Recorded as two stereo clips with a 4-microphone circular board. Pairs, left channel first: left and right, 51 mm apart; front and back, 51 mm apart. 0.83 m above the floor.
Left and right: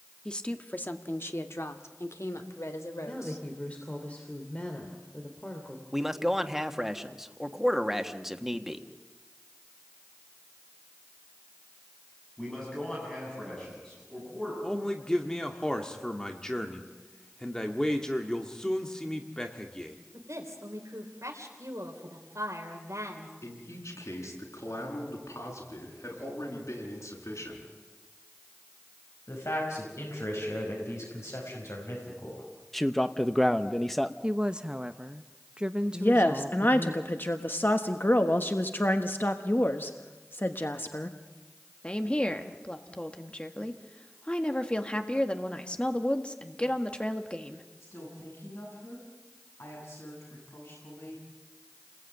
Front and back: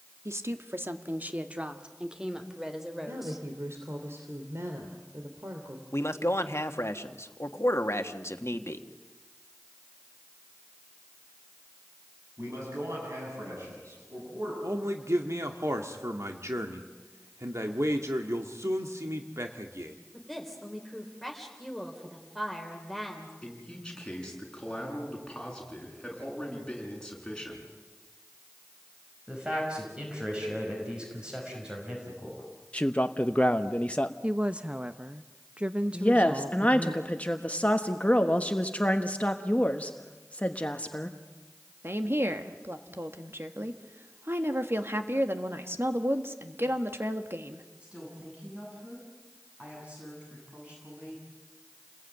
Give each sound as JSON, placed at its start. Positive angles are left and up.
{"t": 0.2, "sound": "a woman speaking", "azimuth_deg": 165, "distance_m": 1.4}
{"t": 3.1, "sound": "a woman speaking", "azimuth_deg": 150, "distance_m": 3.0}
{"t": 5.9, "sound": "a man speaking", "azimuth_deg": -10, "distance_m": 1.5}
{"t": 12.4, "sound": "a man speaking", "azimuth_deg": 165, "distance_m": 8.0}
{"t": 14.6, "sound": "a man speaking", "azimuth_deg": 165, "distance_m": 1.7}
{"t": 20.1, "sound": "a woman speaking", "azimuth_deg": -85, "distance_m": 3.5}
{"t": 23.4, "sound": "a man speaking", "azimuth_deg": 80, "distance_m": 7.5}
{"t": 29.3, "sound": "a man speaking", "azimuth_deg": 110, "distance_m": 5.5}
{"t": 32.7, "sound": "a man speaking", "azimuth_deg": 5, "distance_m": 0.8}
{"t": 34.2, "sound": "a woman speaking", "azimuth_deg": -140, "distance_m": 0.9}
{"t": 35.9, "sound": "a woman speaking", "azimuth_deg": 55, "distance_m": 1.3}
{"t": 41.8, "sound": "a woman speaking", "azimuth_deg": 155, "distance_m": 1.6}
{"t": 47.8, "sound": "a woman speaking", "azimuth_deg": 115, "distance_m": 8.0}